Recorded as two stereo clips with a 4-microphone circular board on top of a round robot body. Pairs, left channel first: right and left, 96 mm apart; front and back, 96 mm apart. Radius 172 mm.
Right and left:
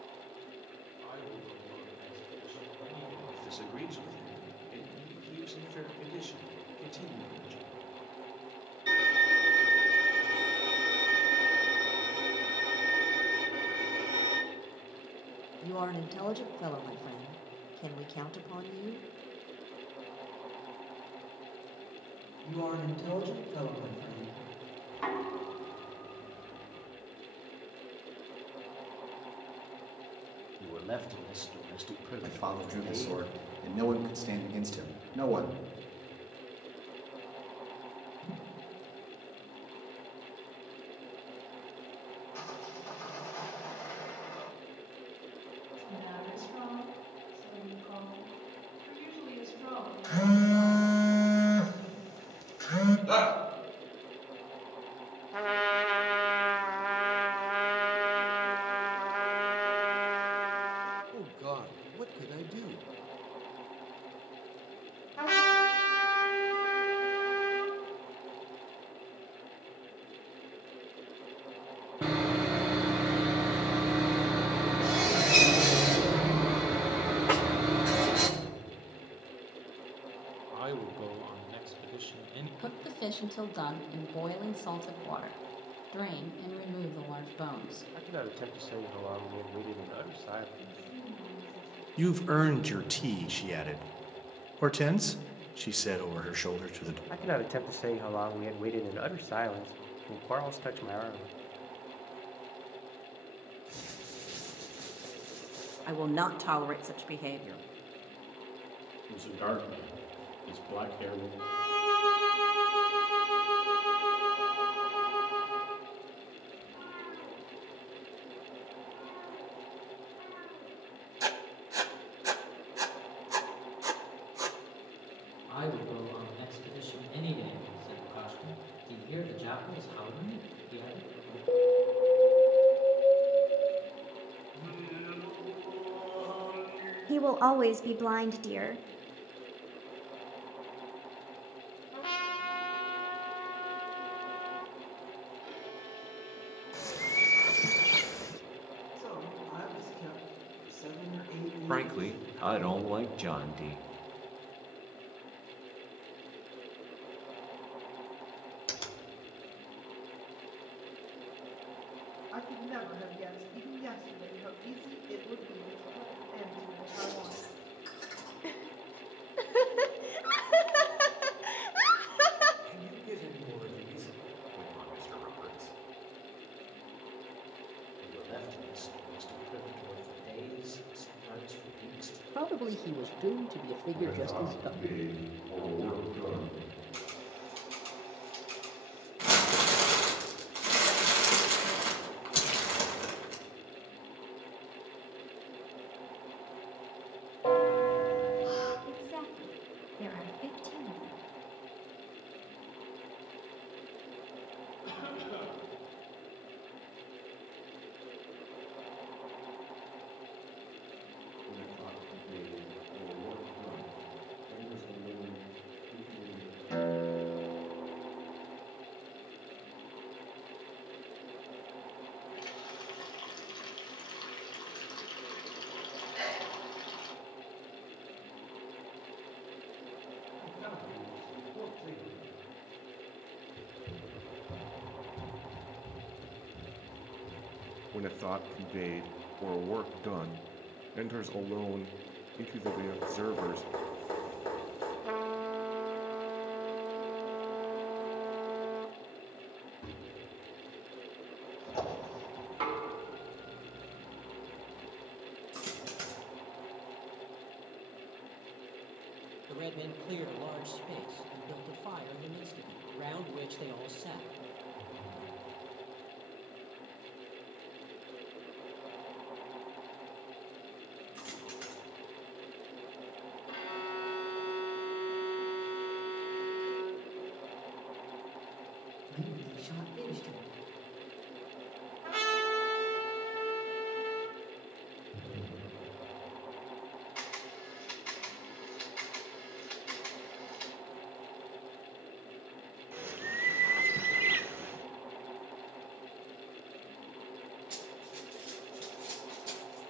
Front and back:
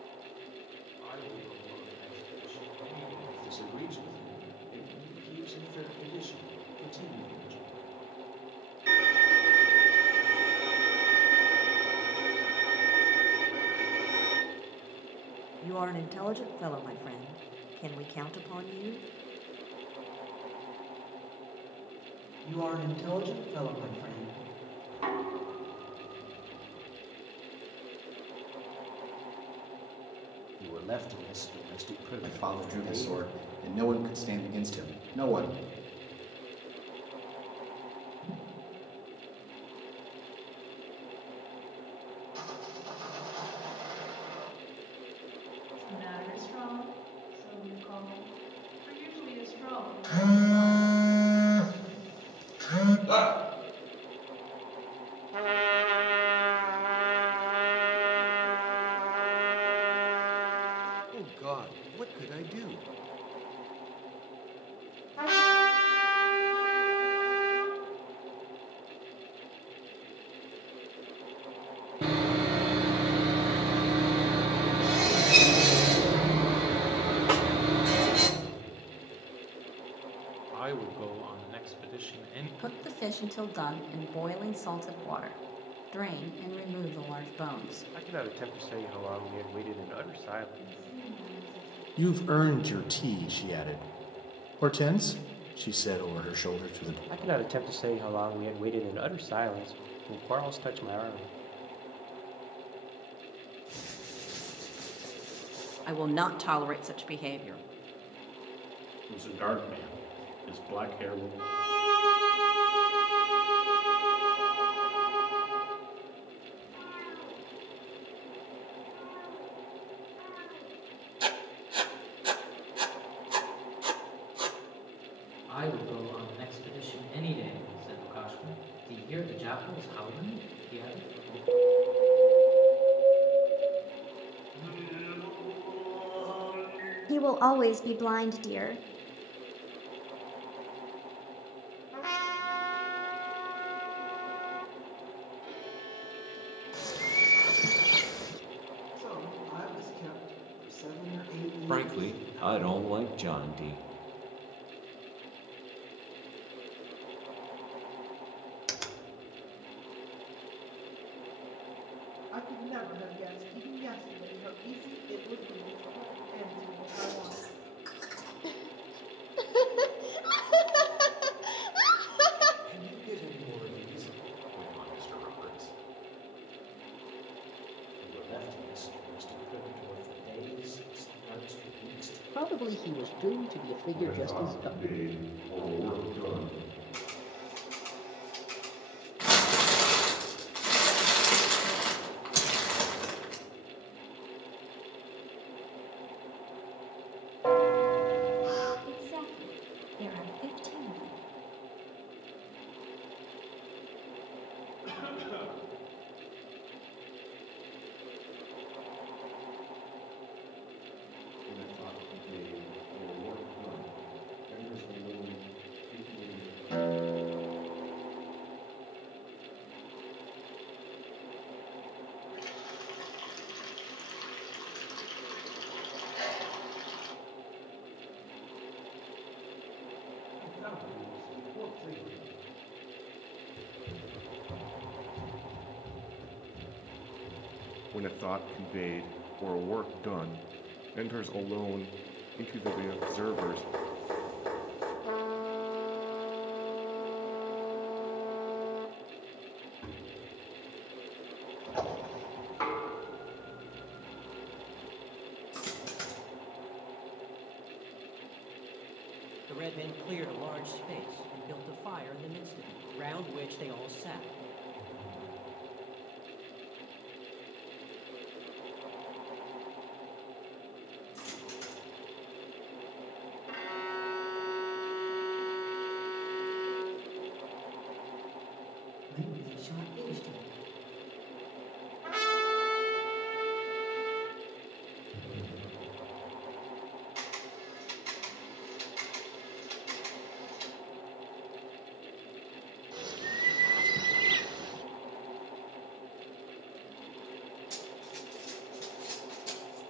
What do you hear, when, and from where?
1.0 s a man speaking: 60° left, 3.5 m
3.3 s a man speaking: straight ahead, 1.7 m
8.9 s a violin: 120° left, 1.7 m
15.6 s a woman speaking: 65° right, 0.8 m
22.4 s a woman speaking: 75° right, 3.5 m
24.9 s knocking: 170° right, 1.1 m
30.6 s a man speaking: 160° left, 1.0 m
32.2 s a man speaking: 140° left, 1.2 m
38.2 s a thud: 130° right, 1.5 m
42.4 s sawing: 155° right, 1.6 m
45.7 s a woman speaking: 70° left, 3.5 m
50.0 s a phone buzzing: 40° right, 1.0 m
53.1 s a shout: 5° right, 2.5 m
55.3 s a trumpet: straight behind, 0.6 m
61.1 s a man speaking: 100° left, 0.5 m
65.2 s a trumpet: 35° right, 2.5 m
72.0 s sawing: 160° left, 0.6 m
77.3 s a snare drum: 155° right, 2 m
80.5 s a man speaking: 105° left, 0.7 m
82.6 s a woman speaking: 55° right, 0.8 m
87.9 s a man speaking: 105° left, 0.7 m
90.6 s a woman speaking: 35° left, 2.5 m
92.0 s a man speaking: 5° right, 0.7 m
97.1 s a man speaking: 155° right, 0.5 m
103.7 s crumpling: 60° left, 1.7 m
105.9 s a woman speaking: 110° left, 0.7 m
109.1 s a man speaking: 75° right, 1.1 m
111.4 s a violin: 135° right, 0.7 m
116.6 s a cat meowing: 50° left, 2.5 m
121.2 s writing: 145° left, 0.6 m
125.5 s a man speaking: 75° right, 2.5 m
131.5 s an alarm: 140° right, 0.6 m
134.5 s singing: 55° left, 3.5 m
137.1 s a woman speaking: 40° left, 0.6 m
141.9 s a trumpet: 60° right, 0.8 m
145.4 s a violin: 145° left, 2 m
146.7 s a bird: 40° right, 0.6 m
149.0 s a woman speaking: 30° right, 3.5 m
151.7 s a man speaking: 170° left, 0.6 m
158.7 s a finger snap: 95° right, 1.4 m
162.3 s a woman speaking: 165° left, 1.6 m
166.9 s chewing: 50° right, 3 m
168.4 s laughter: 20° right, 0.6 m
172.7 s a man speaking: 150° left, 1.9 m
178.0 s a man speaking: 10° right, 2.0 m
182.3 s a man speaking: 45° left, 0.5 m
183.9 s a man speaking: 10° left, 3 m
186.9 s a camera shutter: 65° left, 1.5 m
189.2 s crumpling: 75° left, 1.8 m
192.3 s a splash: 115° right, 0.5 m
197.4 s a bell: 60° right, 0.6 m
198.9 s a woman speaking: 160° right, 1.1 m
204.8 s a cough: 50° right, 2 m
211.5 s a man speaking: 40° left, 3.5 m
216.7 s a guitar: 40° right, 1.3 m
222.3 s a running tap: 45° right, 0.8 m
226.1 s a sneeze: 15° left, 3.5 m
230.4 s a man speaking: 25° right, 2.5 m
233.6 s running footsteps: 160° right, 1.4 m; by 237.8 s 65° right, 4 m
237.9 s a man speaking: 55° left, 0.7 m
242.7 s dripping: 40° right, 4 m
245.0 s a trumpet: 15° left, 0.9 m
249.8 s a thud: 75° right, 3 m
252.5 s knocking: 60° left, 0.9 m
255.5 s a dropped coin: 50° left, 2.5 m
259.5 s a man speaking: 110° left, 0.8 m
264.8 s breathing: 30° right, 4.5 m
271.1 s a dropped coin: 15° left, 2 m
273.5 s a violin: 65° right, 1.1 m
279.1 s a man speaking: 175° left, 2.5 m
282.0 s a trumpet: 105° left, 1.6 m
285.1 s breathing: 25° right, 0.6 m
287.1 s a camera shutter: 170° right, 2 m
292.9 s a bird: 155° left, 0.6 m
297.7 s running footsteps: 130° left, 1.2 m; by 299.8 s 40° left, 3 m